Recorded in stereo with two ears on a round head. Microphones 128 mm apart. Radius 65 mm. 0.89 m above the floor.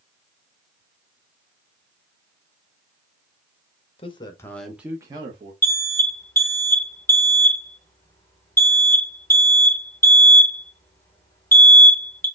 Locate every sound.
4.0 s a man speaking: 40° left (ahead or behind), 1.0 m; by 5.5 s 40° right (ahead or behind), 1.2 m
5.6 s an alarm: 15° left (ahead or behind), 1.0 m